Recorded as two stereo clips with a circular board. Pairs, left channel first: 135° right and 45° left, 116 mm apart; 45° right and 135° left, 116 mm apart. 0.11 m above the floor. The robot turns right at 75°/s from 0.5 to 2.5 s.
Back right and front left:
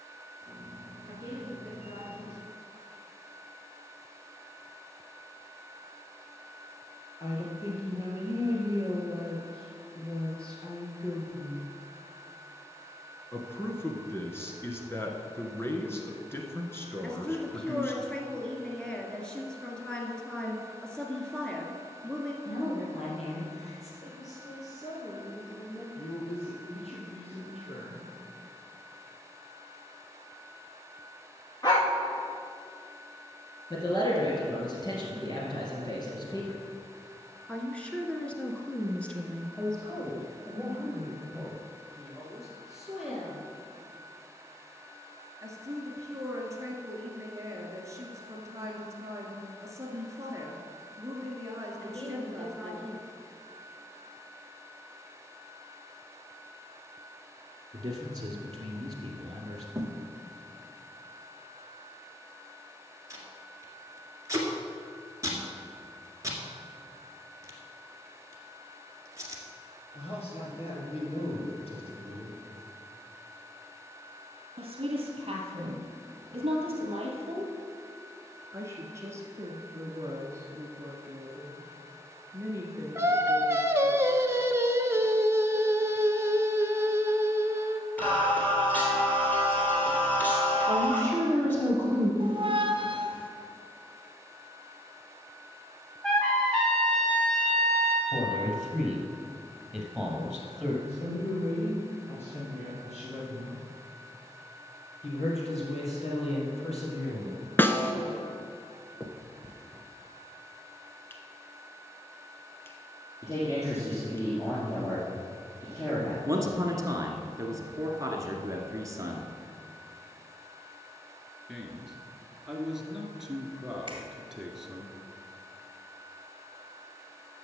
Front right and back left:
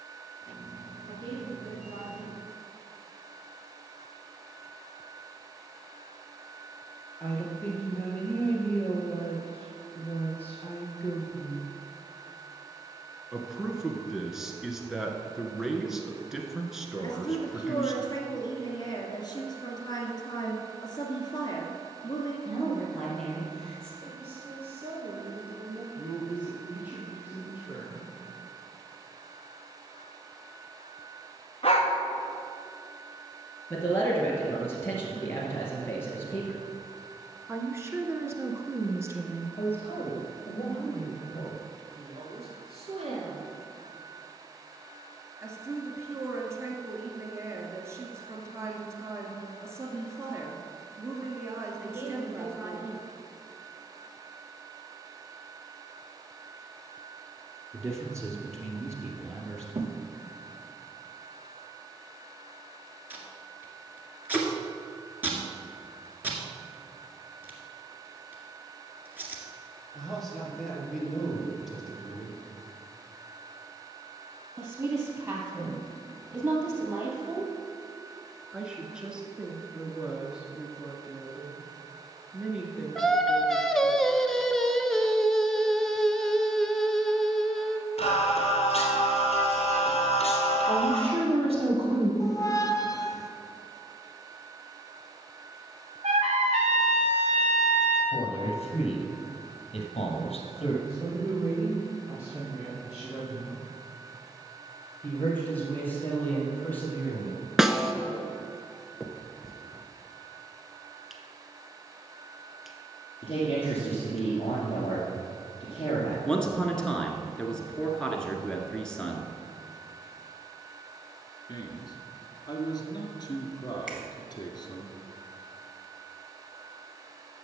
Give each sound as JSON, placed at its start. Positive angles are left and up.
{"t": 1.1, "sound": "a woman speaking", "azimuth_deg": 95, "distance_m": 2.5}
{"t": 7.2, "sound": "a woman speaking", "azimuth_deg": -115, "distance_m": 2.5}
{"t": 13.3, "sound": "a man speaking", "azimuth_deg": -145, "distance_m": 1.3}
{"t": 17.0, "sound": "a woman speaking", "azimuth_deg": -55, "distance_m": 1.7}
{"t": 22.4, "sound": "a woman speaking", "azimuth_deg": -130, "distance_m": 4.0}
{"t": 24.0, "sound": "a woman speaking", "azimuth_deg": 165, "distance_m": 4.5}
{"t": 26.0, "sound": "a man speaking", "azimuth_deg": -150, "distance_m": 3.0}
{"t": 31.6, "sound": "a dog barking", "azimuth_deg": -80, "distance_m": 2.0}
{"t": 33.7, "sound": "a man speaking", "azimuth_deg": -105, "distance_m": 1.9}
{"t": 37.5, "sound": "a woman speaking", "azimuth_deg": 160, "distance_m": 1.2}
{"t": 39.5, "sound": "a woman speaking", "azimuth_deg": -50, "distance_m": 2.0}
{"t": 41.9, "sound": "a woman speaking", "azimuth_deg": 135, "distance_m": 3.5}
{"t": 45.4, "sound": "a woman speaking", "azimuth_deg": 90, "distance_m": 1.8}
{"t": 51.8, "sound": "a woman speaking", "azimuth_deg": 175, "distance_m": 1.7}
{"t": 57.7, "sound": "a man speaking", "azimuth_deg": 80, "distance_m": 1.8}
{"t": 59.8, "sound": "a thud", "azimuth_deg": 120, "distance_m": 2.5}
{"t": 63.1, "sound": "tape being pulled", "azimuth_deg": 75, "distance_m": 1.7}
{"t": 69.9, "sound": "a man speaking", "azimuth_deg": -135, "distance_m": 3.0}
{"t": 74.6, "sound": "a woman speaking", "azimuth_deg": 75, "distance_m": 2.5}
{"t": 78.5, "sound": "a woman speaking", "azimuth_deg": 60, "distance_m": 1.4}
{"t": 83.0, "sound": "singing", "azimuth_deg": 35, "distance_m": 0.6}
{"t": 88.0, "sound": "singing", "azimuth_deg": -60, "distance_m": 2.0}
{"t": 90.7, "sound": "a woman speaking", "azimuth_deg": 155, "distance_m": 3.5}
{"t": 92.2, "sound": "a squeak", "azimuth_deg": 10, "distance_m": 1.0}
{"t": 96.0, "sound": "a trumpet", "azimuth_deg": 150, "distance_m": 4.0}
{"t": 98.1, "sound": "a man speaking", "azimuth_deg": -50, "distance_m": 2.0}
{"t": 100.8, "sound": "a woman speaking", "azimuth_deg": -150, "distance_m": 4.0}
{"t": 105.0, "sound": "a man speaking", "azimuth_deg": -120, "distance_m": 2.5}
{"t": 107.6, "sound": "a snare drum", "azimuth_deg": -145, "distance_m": 0.7}
{"t": 109.0, "sound": "a finger snap", "azimuth_deg": -140, "distance_m": 1.0}
{"t": 113.2, "sound": "a man speaking", "azimuth_deg": -75, "distance_m": 2.5}
{"t": 116.2, "sound": "a man speaking", "azimuth_deg": 30, "distance_m": 1.3}
{"t": 121.5, "sound": "a man speaking", "azimuth_deg": -35, "distance_m": 1.4}
{"t": 123.9, "sound": "a finger snap", "azimuth_deg": 60, "distance_m": 1.9}